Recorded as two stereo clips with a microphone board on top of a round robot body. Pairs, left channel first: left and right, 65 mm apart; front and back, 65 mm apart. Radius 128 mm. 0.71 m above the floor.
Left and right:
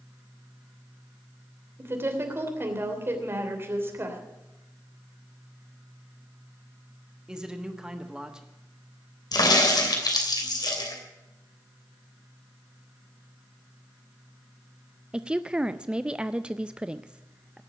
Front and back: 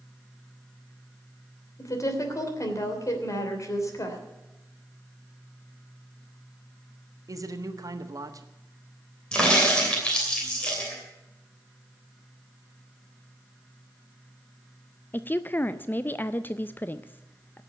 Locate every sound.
1.8 s a woman speaking: 35° right, 3 m
7.3 s a man speaking: 165° right, 1.5 m
9.3 s a crack: 75° left, 3 m
15.1 s a woman speaking: 25° right, 0.6 m